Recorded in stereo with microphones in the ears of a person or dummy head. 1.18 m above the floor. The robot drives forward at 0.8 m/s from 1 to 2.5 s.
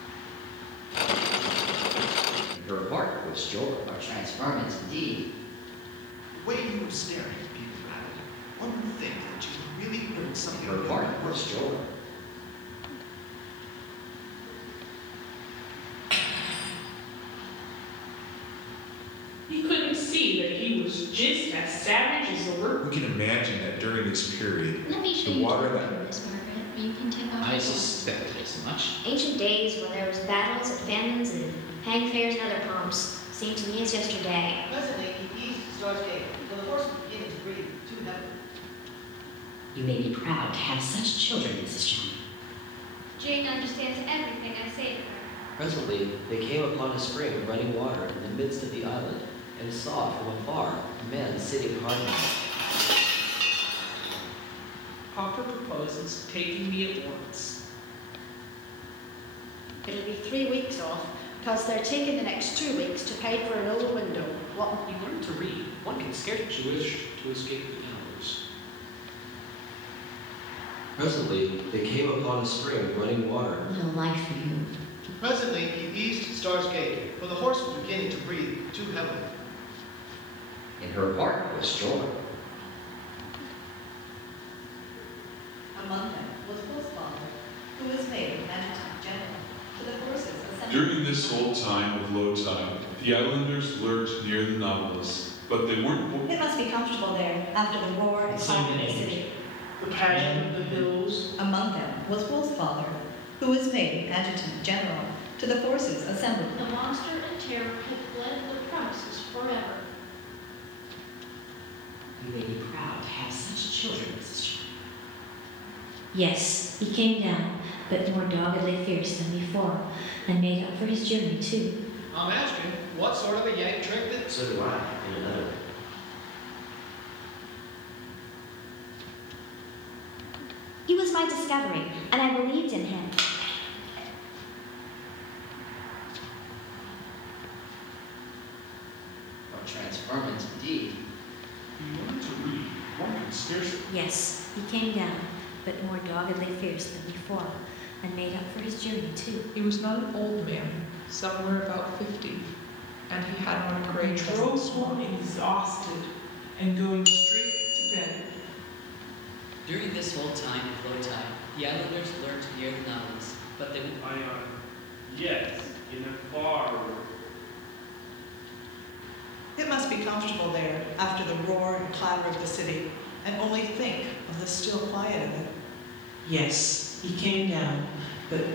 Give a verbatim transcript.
Her heart was sure of transference indeed. The way you were staring at Peter Rabbit, one would think that you were really heard something. Her heart was sure. He couldn't see that he was just as savage as the world. We can imagine that during this period, Let me show the you water that this, Margaret, or you can take off. I suspected as much. Ancient days when there was battles and famines and hang fairs and other pomps seemed to me as yesterday. Presently, he eased the star's gate, for the horse was beginning to breathe too heavily. You may be proud to have such children, Missus Chandler. Jane understands everything I say to her. Presently, they came upon a spring of running water in the midst of the island, and saw from afar a man sitting hard by it. Papa proposes taking me at once. It'll be three weeks off, because they're taking the next two weeks to pay for an old window. What? You learned to read. One can scarcely wish to escape the hours. Presently, they came upon a spring of running water. No life for you. Presently, he eased Star's gate, for the horse was beginning to breathe too heavily. In her heart was joy. Among them was Wolffather, who was made an adjutant general to the forces assembled. During this whole time of low tide, the islanders lurked near the Nautilus, but they weren't. It must be comfortable there after the roar and clap of the city. The passion of the hills. Among them was Wolffather, who was made adjutant general to the forces assembled. The monster and terror had fled the premises forever. You may be proud to have such children, Missus Chandler. Yes, he came down, but more doggedly fierce than before, and made up for his journey, too. I'm asking, what sort of a yank trick that... So do I, in another way. He was my discovery, and I believed in him. Or transference, indeed. He learned to read. One can scarcely... Yes, he came down, but more doggedly fierce than before, and made up for his journey, too. He was not an old man, somewhere about fifty, and he had on a gray drove home exhausted, and going straight to bed. During this whole time of low tide, the islanders lurked near the Nautilus, but they would... Ion. Yes, in a far river. It must be comfortable there after the roar and clatter of the city, and only think of the still quiet of it. Yes, he came down, but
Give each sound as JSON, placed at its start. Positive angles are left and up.
{"t": 2.5, "sound": "a man speaking", "side_deg": -10, "distance_m": 0.5}
{"t": 3.9, "sound": "a man speaking", "side_deg": -35, "distance_m": 1.9}
{"t": 6.3, "sound": "a man speaking", "side_deg": 80, "distance_m": 1.0}
{"t": 10.5, "sound": "a man speaking", "side_deg": -5, "distance_m": 0.9}
{"t": 16.1, "sound": "cutlery clinking", "side_deg": -35, "distance_m": 0.7}
{"t": 19.5, "sound": "a woman speaking", "side_deg": -5, "distance_m": 1.5}
{"t": 22.8, "sound": "a man speaking", "side_deg": 15, "distance_m": 0.5}
{"t": 24.9, "sound": "a woman speaking", "side_deg": 50, "distance_m": 1.0}
{"t": 27.4, "sound": "a man speaking", "side_deg": -50, "distance_m": 0.5}
{"t": 29.0, "sound": "a woman speaking", "side_deg": 5, "distance_m": 0.7}
{"t": 34.7, "sound": "a man speaking", "side_deg": -55, "distance_m": 2.0}
{"t": 39.8, "sound": "a woman speaking", "side_deg": -10, "distance_m": 1.1}
{"t": 43.2, "sound": "a woman speaking", "side_deg": -75, "distance_m": 0.7}
{"t": 45.6, "sound": "a man speaking", "side_deg": -5, "distance_m": 0.8}
{"t": 51.9, "sound": "dishes clattering", "side_deg": -75, "distance_m": 0.7}
{"t": 55.1, "sound": "a woman speaking", "side_deg": 5, "distance_m": 0.8}
{"t": 59.9, "sound": "a woman speaking", "side_deg": 10, "distance_m": 0.8}
{"t": 64.9, "sound": "a man speaking", "side_deg": -5, "distance_m": 0.7}
{"t": 66.5, "sound": "a man speaking", "side_deg": -85, "distance_m": 0.8}
{"t": 71.0, "sound": "a man speaking", "side_deg": 5, "distance_m": 2.0}
{"t": 73.7, "sound": "a woman speaking", "side_deg": -10, "distance_m": 0.6}
{"t": 75.2, "sound": "a man speaking", "side_deg": -5, "distance_m": 1.0}
{"t": 80.8, "sound": "a man speaking", "side_deg": -5, "distance_m": 1.3}
{"t": 85.8, "sound": "a woman speaking", "side_deg": -5, "distance_m": 2.0}
{"t": 90.7, "sound": "a man speaking", "side_deg": -70, "distance_m": 2.0}
{"t": 96.3, "sound": "a woman speaking", "side_deg": -50, "distance_m": 0.9}
{"t": 98.3, "sound": "a man speaking", "side_deg": -40, "distance_m": 0.7}
{"t": 99.8, "sound": "a woman speaking", "side_deg": -70, "distance_m": 2.0}
{"t": 101.4, "sound": "a woman speaking", "side_deg": 30, "distance_m": 0.8}
{"t": 106.5, "sound": "a woman speaking", "side_deg": -45, "distance_m": 1.9}
{"t": 112.2, "sound": "a woman speaking", "side_deg": -20, "distance_m": 1.1}
{"t": 116.1, "sound": "a woman speaking", "side_deg": -40, "distance_m": 0.6}
{"t": 122.1, "sound": "a man speaking", "side_deg": -50, "distance_m": 0.9}
{"t": 124.3, "sound": "a man speaking", "side_deg": 50, "distance_m": 1.6}
{"t": 130.9, "sound": "a woman speaking", "side_deg": 20, "distance_m": 0.5}
{"t": 133.1, "sound": "a splash", "side_deg": -70, "distance_m": 0.7}
{"t": 139.5, "sound": "a man speaking", "side_deg": 20, "distance_m": 1.0}
{"t": 141.8, "sound": "a man speaking", "side_deg": -30, "distance_m": 1.1}
{"t": 143.9, "sound": "a woman speaking", "side_deg": 50, "distance_m": 0.6}
{"t": 149.6, "sound": "a woman speaking", "side_deg": 20, "distance_m": 0.7}
{"t": 154.0, "sound": "a woman speaking", "side_deg": 75, "distance_m": 1.1}
{"t": 157.1, "sound": "a bell", "side_deg": 65, "distance_m": 1.8}
{"t": 159.7, "sound": "a man speaking", "side_deg": 30, "distance_m": 0.7}
{"t": 164.0, "sound": "a man speaking", "side_deg": -30, "distance_m": 1.2}
{"t": 169.6, "sound": "a woman speaking", "side_deg": 55, "distance_m": 0.8}
{"t": 176.2, "sound": "a woman speaking", "side_deg": -15, "distance_m": 1.6}